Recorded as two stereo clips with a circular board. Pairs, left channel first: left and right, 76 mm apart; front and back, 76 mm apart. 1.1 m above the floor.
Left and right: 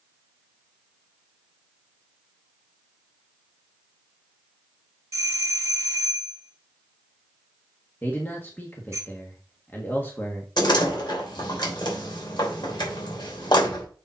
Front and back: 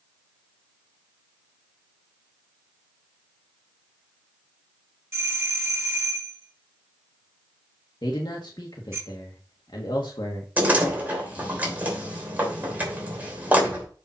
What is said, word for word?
They did not speak of it there, and elsewhere.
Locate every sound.
5.1 s a doorbell: 130° right, 2 m
8.0 s a man speaking: 25° left, 1.4 m
10.6 s a door slam: 110° left, 3 m